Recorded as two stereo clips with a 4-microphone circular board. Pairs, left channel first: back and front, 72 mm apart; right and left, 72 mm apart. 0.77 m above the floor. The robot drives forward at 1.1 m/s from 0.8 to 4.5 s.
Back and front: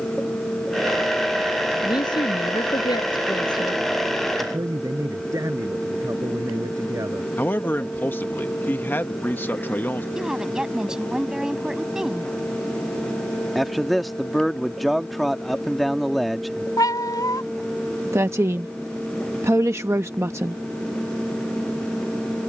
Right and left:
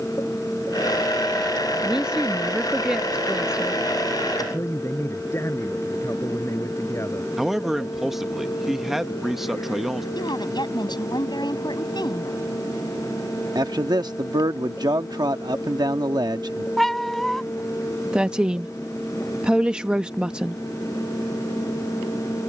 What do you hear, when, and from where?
1.8 s a woman speaking: 170° left
4.4 s a man speaking: 40° right
7.4 s a man speaking: 170° left
10.2 s a woman speaking: 80° right
13.6 s a man speaking: 90° left
16.8 s a cat meowing: 175° right
18.1 s a woman speaking: 20° left